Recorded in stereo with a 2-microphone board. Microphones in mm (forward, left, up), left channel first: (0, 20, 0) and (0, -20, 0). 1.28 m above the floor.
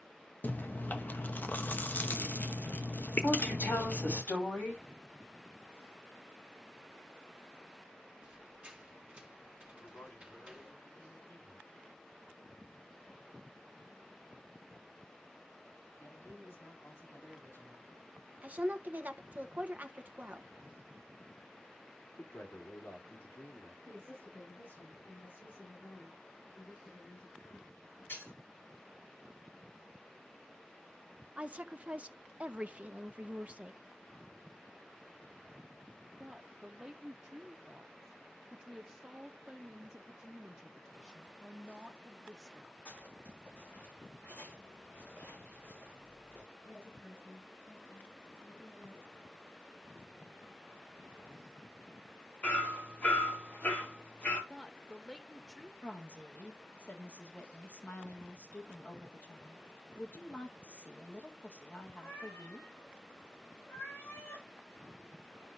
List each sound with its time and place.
0.4 s chewing: 50° left (ahead or behind), 0.9 m
3.2 s a woman speaking: 45° left (ahead or behind), 6.5 m
8.2 s a squeak: 20° right (ahead or behind), 4 m
9.7 s a man speaking: 55° left (ahead or behind), 5.5 m
16.0 s a man speaking: 65° left (ahead or behind), 9 m
18.4 s a woman speaking: 40° right (ahead or behind), 1.1 m
22.2 s a man speaking: 60° left (ahead or behind), 3 m
23.9 s a woman speaking: 60° left (ahead or behind), 6 m
28.1 s breaking glass: 60° left (ahead or behind), 9 m
31.4 s a woman speaking: 30° right (ahead or behind), 0.6 m
36.2 s a woman speaking: 35° right (ahead or behind), 0.6 m
42.9 s footsteps: 45° left (ahead or behind), 5.5 m; by 46.5 s 55° left (ahead or behind), 9 m
46.6 s a woman speaking: 80° left, 7.5 m
52.4 s hammering: 40° left (ahead or behind), 5 m
54.5 s a woman speaking: 15° left (ahead or behind), 0.7 m
55.8 s a woman speaking: 40° left (ahead or behind), 1.8 m
62.0 s a cat meowing: 65° left (ahead or behind), 6 m